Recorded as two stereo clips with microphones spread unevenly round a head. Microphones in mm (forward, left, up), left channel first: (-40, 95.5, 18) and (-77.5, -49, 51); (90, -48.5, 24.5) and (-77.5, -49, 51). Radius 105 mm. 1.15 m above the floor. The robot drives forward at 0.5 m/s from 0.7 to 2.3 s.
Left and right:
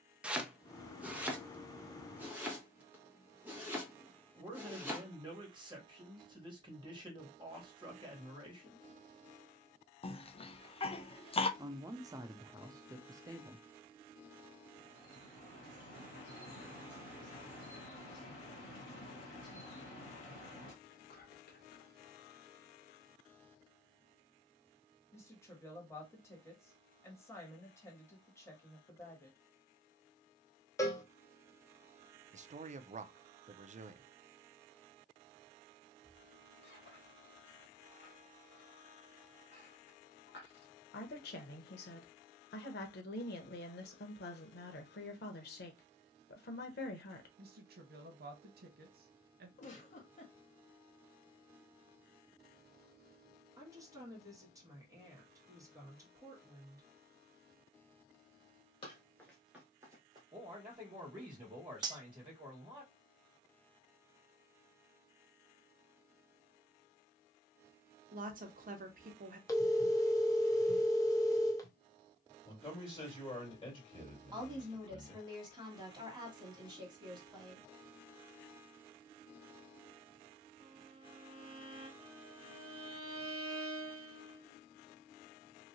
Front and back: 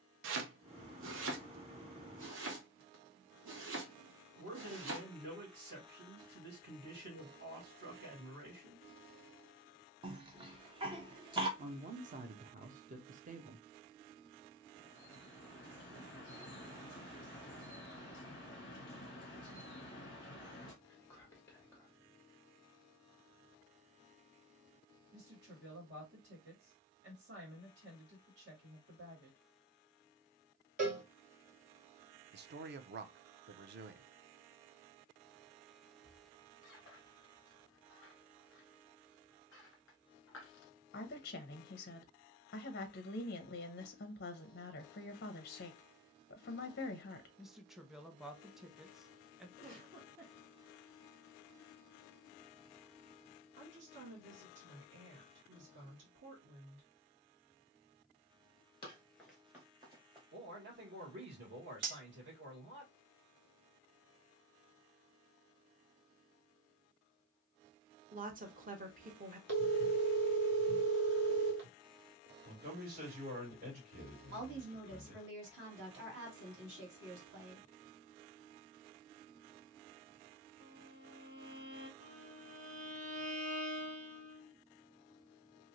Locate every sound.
0.2 s chopping: 170° left, 0.6 m; by 5.1 s 175° left, 1.4 m
4.3 s a man speaking: 170° right, 1.9 m
10.0 s a cough: 115° left, 0.7 m
11.6 s a man speaking: 175° right, 0.6 m
14.8 s dripping: 30° left, 1.2 m
20.8 s whispering: 75° left, 1.0 m
25.1 s a woman speaking: 145° left, 1.8 m
30.8 s a cowbell: 135° left, 1.2 m
32.3 s a man speaking: 150° right, 0.5 m
36.0 s a squeak: 30° left, 1.0 m
40.9 s a woman speaking: 45° left, 0.6 m
47.4 s a woman speaking: 85° right, 0.8 m
49.6 s a giggle: 115° left, 1.2 m
53.6 s a woman speaking: 175° right, 1.5 m
58.8 s running footsteps: 45° left, 1.1 m; by 60.2 s 140° right, 1.6 m
60.3 s a man speaking: 165° right, 1.6 m
61.8 s cutlery clinking: 155° right, 0.6 m
68.1 s a woman speaking: 140° right, 0.9 m
69.5 s a phone ringing: 150° left, 1.0 m
72.5 s a man speaking: 125° left, 2 m
74.3 s a woman speaking: 170° right, 2.0 m
80.6 s a violin: 160° right, 1.5 m
82.0 s a violin: 175° right, 2 m